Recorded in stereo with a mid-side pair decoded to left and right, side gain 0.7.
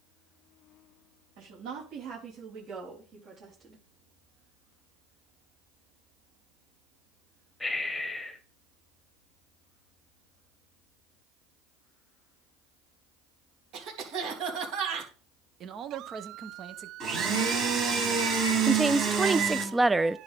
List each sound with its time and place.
1.4 s a woman speaking: 60° right, 3.5 m; by 3.8 s 35° right, 4 m
7.6 s breathing: 10° left, 1.4 m
13.7 s a cough: 55° right, 3.5 m
15.6 s a man speaking: 40° right, 1.0 m
17.0 s a blender: 40° right, 5.5 m
18.7 s a woman speaking: 10° right, 0.5 m